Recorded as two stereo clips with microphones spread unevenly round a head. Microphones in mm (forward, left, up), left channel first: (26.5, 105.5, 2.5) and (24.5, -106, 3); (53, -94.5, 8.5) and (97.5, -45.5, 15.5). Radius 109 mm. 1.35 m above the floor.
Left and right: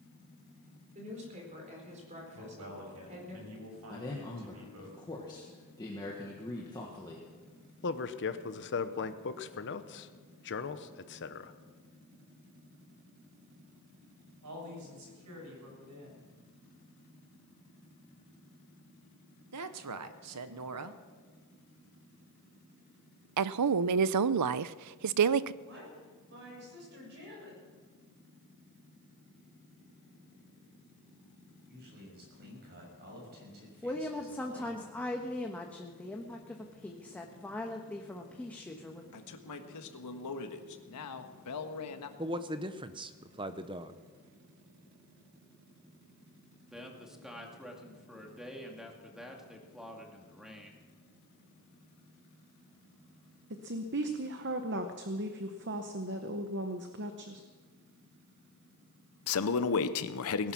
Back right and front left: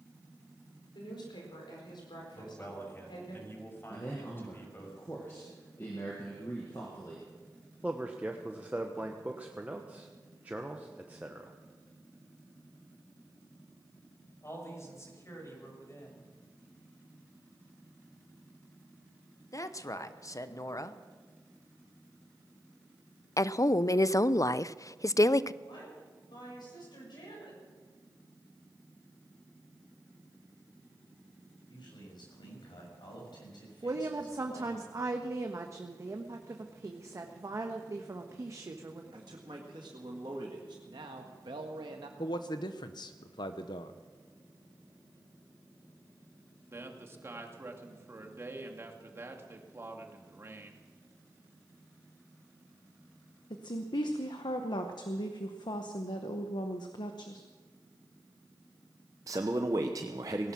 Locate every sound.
0.9 s a woman speaking: 150° right, 4.5 m
2.3 s a man speaking: 75° right, 6.5 m
3.9 s a man speaking: 165° left, 1.5 m
7.8 s a man speaking: 130° left, 0.9 m
14.4 s a man speaking: 85° right, 7 m
19.5 s a woman speaking: 100° right, 1.1 m
23.4 s a woman speaking: 90° right, 0.5 m
25.6 s a woman speaking: 135° right, 7.5 m
31.7 s a man speaking: 140° right, 6.5 m
33.8 s a woman speaking: 5° left, 1.2 m
39.1 s a man speaking: 100° left, 1.6 m
40.9 s a man speaking: 80° left, 1.4 m
42.2 s a man speaking: 160° right, 0.6 m
46.7 s a man speaking: 5° right, 2.5 m
53.5 s a woman speaking: 135° right, 0.8 m
59.3 s a man speaking: 110° left, 0.9 m